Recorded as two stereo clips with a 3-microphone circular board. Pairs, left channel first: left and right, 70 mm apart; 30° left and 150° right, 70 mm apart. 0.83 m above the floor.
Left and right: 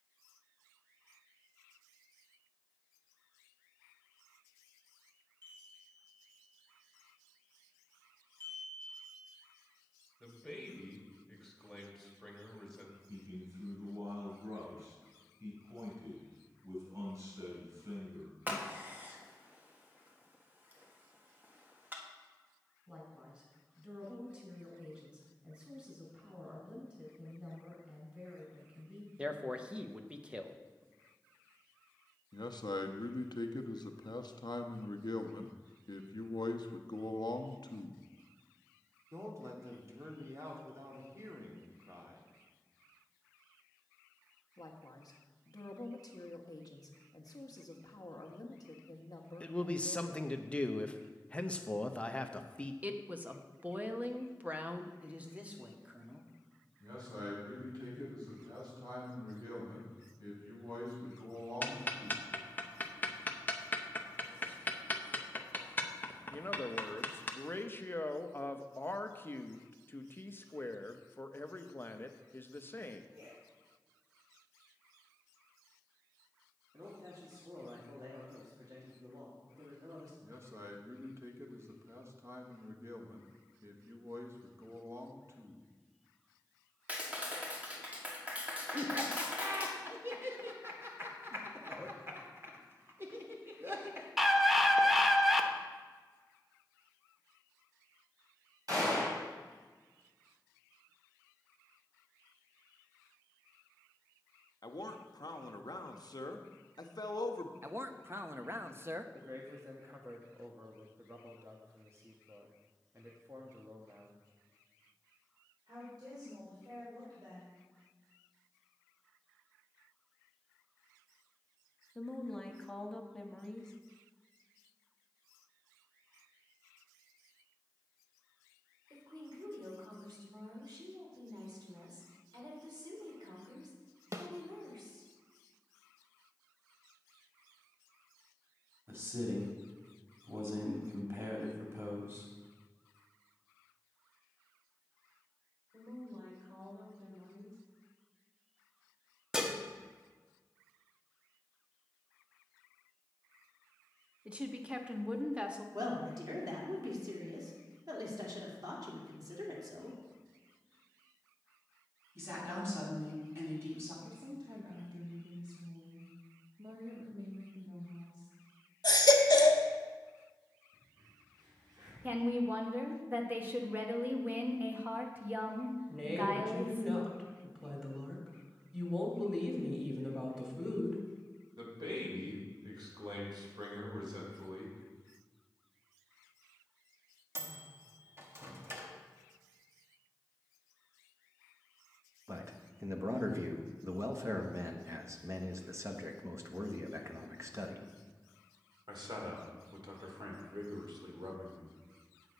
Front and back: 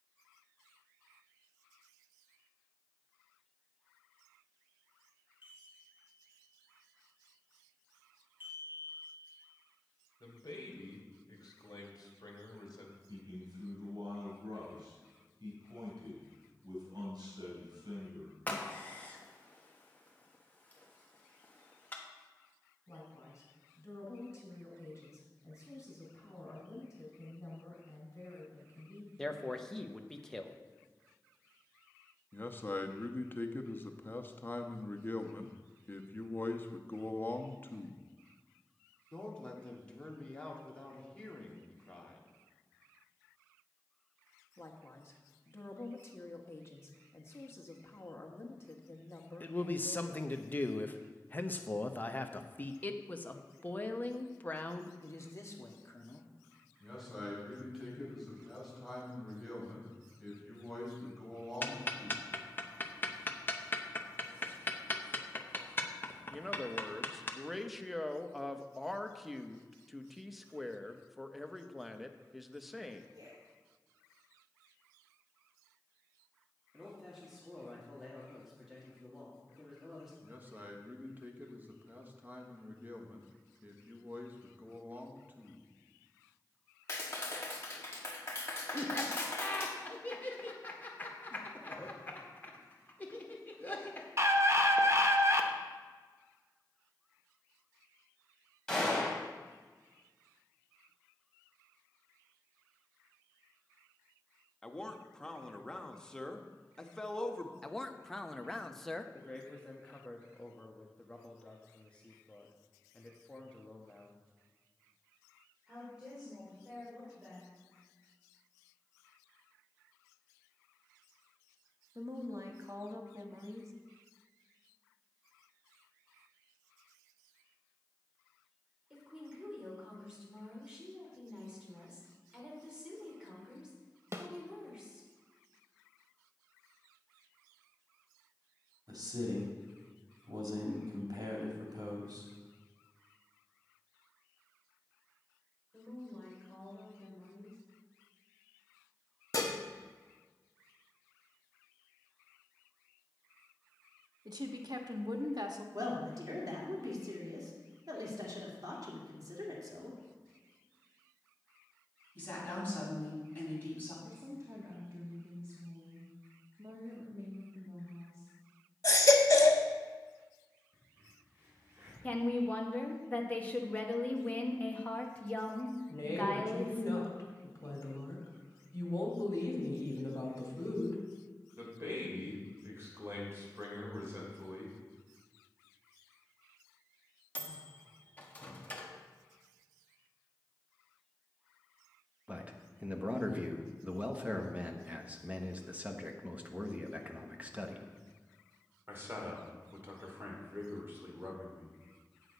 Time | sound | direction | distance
5.4 | a chime | 90° right | 3 m
10.2 | a man speaking | straight ahead | 2.5 m
13.1 | a man speaking | 130° right | 4 m
18.5 | a crack | 30° right | 1.4 m
22.9 | a woman speaking | 15° right | 5 m
29.2 | a man speaking | 45° right | 0.7 m
32.3 | a man speaking | 90° left | 0.7 m
39.1 | a man speaking | 45° right | 1.8 m
44.6 | a woman speaking | 75° left | 1.2 m
49.4 | a man speaking | 40° left | 0.6 m
52.8 | a woman speaking | 30° right | 0.8 m
55.0 | a man speaking | 20° right | 1.2 m
56.8 | a man speaking | 60° right | 5 m
61.6 | ticking | 55° left | 0.7 m
66.3 | a man speaking | 125° left | 0.6 m
73.1 | a man speaking | 125° right | 3 m
76.7 | a man speaking | 65° right | 1.8 m
80.2 | a man speaking | 100° right | 1.2 m
86.9 | a clap | 20° right | 1.7 m
88.7 | laughter | 35° right | 2.0 m
94.2 | a scream | 175° right | 1.0 m
98.7 | a gunshot | 50° right | 3.5 m
104.6 | a man speaking | 110° left | 0.8 m
107.6 | a man speaking | 55° right | 0.6 m
109.1 | a man speaking | 45° right | 1.0 m
115.7 | a woman speaking | 75° right | 3.5 m
122.0 | a woman speaking | 175° left | 1.0 m
128.9 | a woman speaking | 70° right | 3 m
134.1 | a snare drum | 115° right | 0.8 m
138.9 | a man speaking | 140° right | 2.5 m
145.7 | a woman speaking | 50° right | 4 m
149.3 | dishes clattering | 10° right | 1.0 m
154.2 | a woman speaking | 160° right | 1.0 m
155.7 | a woman speaking | 120° right | 2 m
162.2 | a woman speaking | 35° right | 4.5 m
164.0 | a woman speaking | 105° right | 1.3 m
168.8 | a baby crying | 70° left | 1.1 m
170.7 | a crack | 90° right | 3.5 m
172.0 | a woman speaking | 30° right | 1.4 m
175.9 | a woman speaking | 5° right | 3 m
181.6 | a man speaking | 95° right | 3 m
187.3 | a microwave | 35° right | 1.2 m
192.3 | a man speaking | 90° right | 1.0 m
198.9 | a man speaking | 90° right | 2.5 m